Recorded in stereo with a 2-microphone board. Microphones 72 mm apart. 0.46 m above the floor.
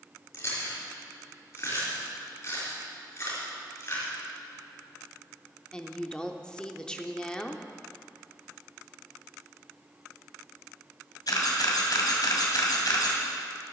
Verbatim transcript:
And you don't see the tree now?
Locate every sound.
0.3 s chewing: 40° left (ahead or behind), 4 m
5.7 s a woman speaking: 10° left (ahead or behind), 0.7 m
11.3 s a camera shutter: 65° left (ahead or behind), 2 m